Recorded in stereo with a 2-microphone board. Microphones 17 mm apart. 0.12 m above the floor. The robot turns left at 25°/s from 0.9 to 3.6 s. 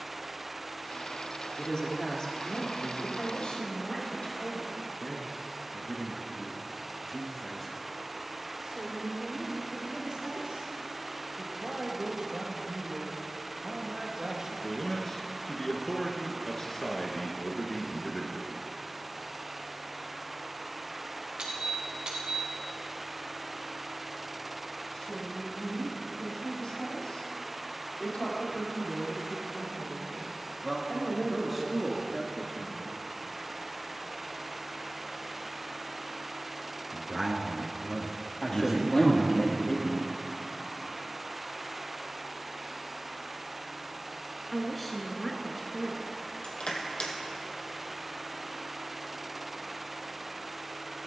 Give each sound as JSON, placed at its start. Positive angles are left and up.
{"t": 1.6, "sound": "a woman speaking", "azimuth_deg": 60, "distance_m": 3.0}
{"t": 3.2, "sound": "a woman speaking", "side_deg": 70, "distance_m": 5.0}
{"t": 5.0, "sound": "a man speaking", "side_deg": 15, "distance_m": 1.5}
{"t": 8.6, "sound": "a woman speaking", "side_deg": -55, "distance_m": 5.0}
{"t": 11.4, "sound": "a man speaking", "side_deg": -45, "distance_m": 2.5}
{"t": 14.6, "sound": "a man speaking", "side_deg": 25, "distance_m": 1.5}
{"t": 21.4, "sound": "a squeak", "side_deg": -85, "distance_m": 3.0}
{"t": 24.9, "sound": "a woman speaking", "side_deg": 65, "distance_m": 4.5}
{"t": 28.0, "sound": "a woman speaking", "side_deg": 70, "distance_m": 3.5}
{"t": 30.6, "sound": "a man speaking", "side_deg": -10, "distance_m": 1.7}
{"t": 36.9, "sound": "a man speaking", "side_deg": -20, "distance_m": 1.1}
{"t": 38.4, "sound": "a man speaking", "side_deg": 35, "distance_m": 2.5}
{"t": 44.5, "sound": "a woman speaking", "side_deg": 5, "distance_m": 1.4}
{"t": 46.4, "sound": "crushing", "side_deg": 65, "distance_m": 1.9}